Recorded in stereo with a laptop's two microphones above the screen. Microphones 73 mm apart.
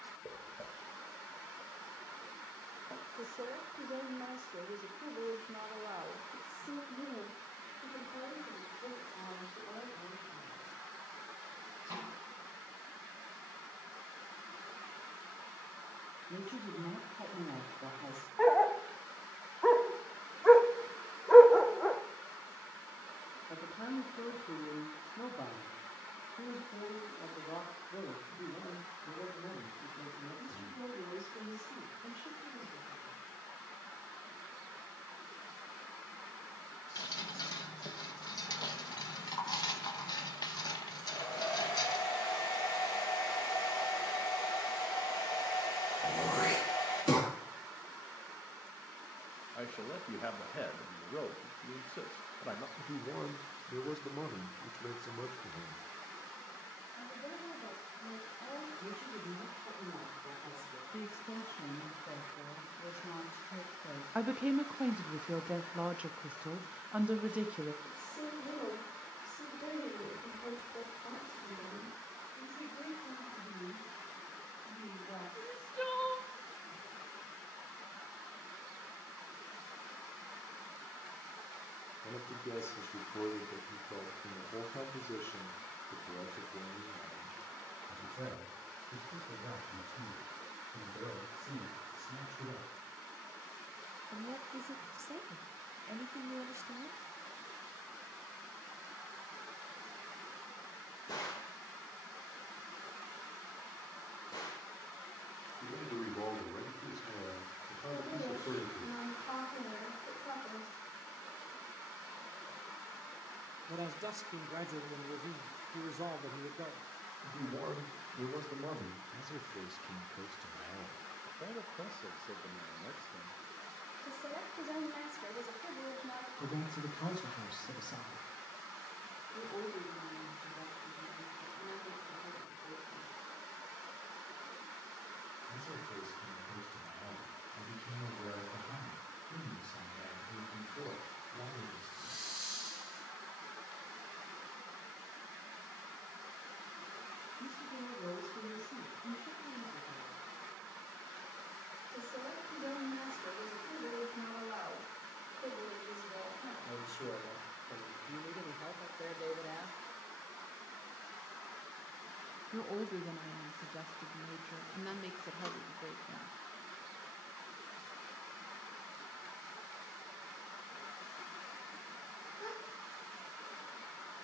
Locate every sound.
0.2 s footsteps: 40° left (ahead or behind), 2.5 m; by 3.0 s 10° left (ahead or behind), 3 m
3.1 s a woman speaking: 65° right (ahead or behind), 1.1 m
6.3 s a woman speaking: 10° left (ahead or behind), 0.8 m
7.8 s a woman speaking: 80° left, 4.5 m
11.9 s a snare drum: 40° right (ahead or behind), 6.5 m
16.3 s a woman speaking: 25° right (ahead or behind), 2 m
18.4 s a dog barking: 10° left (ahead or behind), 0.7 m
23.5 s a man speaking: 65° left (ahead or behind), 1.7 m
28.3 s a man speaking: 35° left (ahead or behind), 2 m
30.4 s a woman speaking: 30° right (ahead or behind), 3 m
37.0 s dripping: 70° left (ahead or behind), 0.8 m
41.0 s a hair dryer: 75° left (ahead or behind), 4.5 m
46.0 s throat clearing: 75° left (ahead or behind), 2.5 m
49.5 s a man speaking: 20° left (ahead or behind), 1.0 m
52.8 s a man speaking: 5° left (ahead or behind), 0.7 m
57.0 s a woman speaking: 75° left (ahead or behind), 3 m
58.8 s a woman speaking: 35° right (ahead or behind), 4 m
60.9 s a woman speaking: 35° left (ahead or behind), 1.7 m
64.2 s a woman speaking: 20° right (ahead or behind), 0.5 m
67.8 s a woman speaking: 65° left (ahead or behind), 3 m
72.4 s a woman speaking: 55° left (ahead or behind), 3.5 m
75.3 s crying: 15° left (ahead or behind), 0.7 m
82.0 s a man speaking: 35° left (ahead or behind), 1.0 m
87.9 s a man speaking: 60° right (ahead or behind), 4.5 m
94.1 s a woman speaking: 40° right (ahead or behind), 0.6 m
101.1 s a gunshot: 70° left (ahead or behind), 2.5 m
105.6 s a man speaking: 55° left (ahead or behind), 1.5 m
107.9 s a woman speaking: 55° left (ahead or behind), 3 m
113.7 s a man speaking: 50° right (ahead or behind), 0.8 m
117.2 s a man speaking: 60° right (ahead or behind), 1.7 m
119.1 s a man speaking: 10° right (ahead or behind), 0.7 m
121.4 s a man speaking: 15° left (ahead or behind), 0.9 m
124.0 s a woman speaking: centre (ahead or behind), 2.5 m
126.4 s a man speaking: 85° left, 1.4 m
129.3 s a woman speaking: 50° left (ahead or behind), 2.5 m
135.5 s a man speaking: 15° left (ahead or behind), 4 m
141.9 s a hiss: 10° right (ahead or behind), 5 m
147.4 s a woman speaking: 60° left (ahead or behind), 2 m
151.9 s a woman speaking: 30° right (ahead or behind), 5 m
156.7 s a man speaking: 45° left (ahead or behind), 1.4 m
158.1 s a man speaking: 5° right (ahead or behind), 0.7 m
162.5 s a woman speaking: 10° right (ahead or behind), 0.7 m
165.4 s a snare drum: 45° left (ahead or behind), 1.1 m
172.4 s a gasp: 75° left (ahead or behind), 4 m